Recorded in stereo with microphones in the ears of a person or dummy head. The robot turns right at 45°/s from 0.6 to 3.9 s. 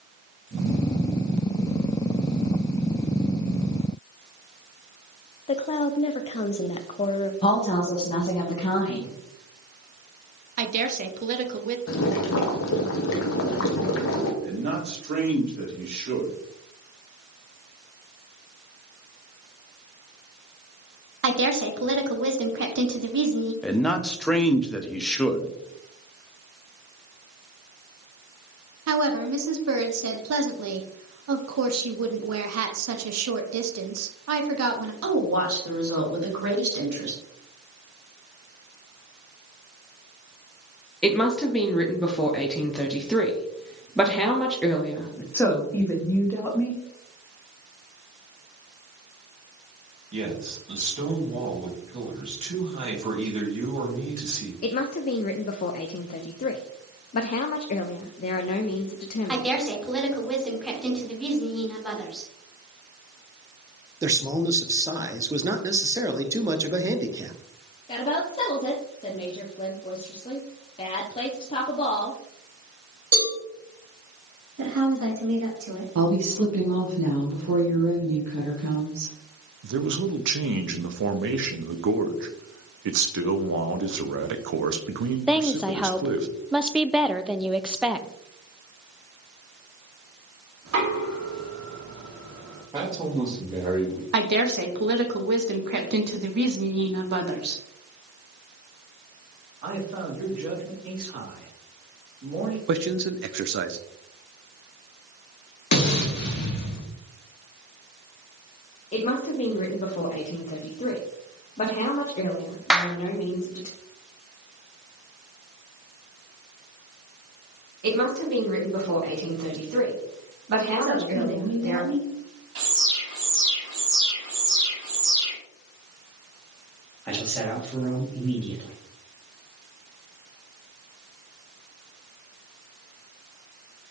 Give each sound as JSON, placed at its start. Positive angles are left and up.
{"t": 5.5, "sound": "a woman speaking", "side_deg": 30, "distance_m": 0.5}
{"t": 7.4, "sound": "a woman speaking", "side_deg": 25, "distance_m": 1.2}
{"t": 10.6, "sound": "a woman speaking", "side_deg": -40, "distance_m": 1.0}
{"t": 11.9, "sound": "boiling", "side_deg": 80, "distance_m": 1.1}
{"t": 14.4, "sound": "a man speaking", "side_deg": -60, "distance_m": 3.0}
{"t": 21.2, "sound": "a woman speaking", "side_deg": -70, "distance_m": 1.0}
{"t": 23.6, "sound": "a man speaking", "side_deg": 0, "distance_m": 0.7}
{"t": 28.9, "sound": "a woman speaking", "side_deg": -80, "distance_m": 0.8}
{"t": 35.0, "sound": "a woman speaking", "side_deg": -80, "distance_m": 2.0}
{"t": 41.0, "sound": "a woman speaking", "side_deg": 5, "distance_m": 0.9}
{"t": 45.3, "sound": "a woman speaking", "side_deg": 10, "distance_m": 1.5}
{"t": 50.1, "sound": "a man speaking", "side_deg": -40, "distance_m": 2.5}
{"t": 54.6, "sound": "a woman speaking", "side_deg": 45, "distance_m": 0.5}
{"t": 59.3, "sound": "a woman speaking", "side_deg": -5, "distance_m": 2.0}
{"t": 64.0, "sound": "a man speaking", "side_deg": -15, "distance_m": 0.8}
{"t": 67.9, "sound": "a woman speaking", "side_deg": 35, "distance_m": 1.0}
{"t": 73.1, "sound": "a cowbell", "side_deg": -75, "distance_m": 4.0}
{"t": 74.6, "sound": "a woman speaking", "side_deg": -75, "distance_m": 3.5}
{"t": 76.0, "sound": "a woman speaking", "side_deg": -75, "distance_m": 1.7}
{"t": 79.6, "sound": "a man speaking", "side_deg": -70, "distance_m": 0.8}
{"t": 85.3, "sound": "a woman speaking", "side_deg": -5, "distance_m": 0.5}
{"t": 90.7, "sound": "knocking", "side_deg": -85, "distance_m": 4.0}
{"t": 92.7, "sound": "a man speaking", "side_deg": -15, "distance_m": 2.0}
{"t": 94.1, "sound": "a woman speaking", "side_deg": -60, "distance_m": 0.9}
{"t": 99.6, "sound": "a man speaking", "side_deg": -45, "distance_m": 3.5}
{"t": 102.7, "sound": "a man speaking", "side_deg": -55, "distance_m": 0.6}
{"t": 105.7, "sound": "an explosion", "side_deg": 50, "distance_m": 1.3}
{"t": 108.9, "sound": "a woman speaking", "side_deg": 35, "distance_m": 0.9}
{"t": 112.7, "sound": "a clap", "side_deg": -5, "distance_m": 0.6}
{"t": 117.8, "sound": "a woman speaking", "side_deg": -60, "distance_m": 2.5}
{"t": 120.8, "sound": "a woman speaking", "side_deg": -65, "distance_m": 2.5}
{"t": 122.5, "sound": "an alarm", "side_deg": -65, "distance_m": 4.0}
{"t": 127.0, "sound": "a man speaking", "side_deg": 10, "distance_m": 2.0}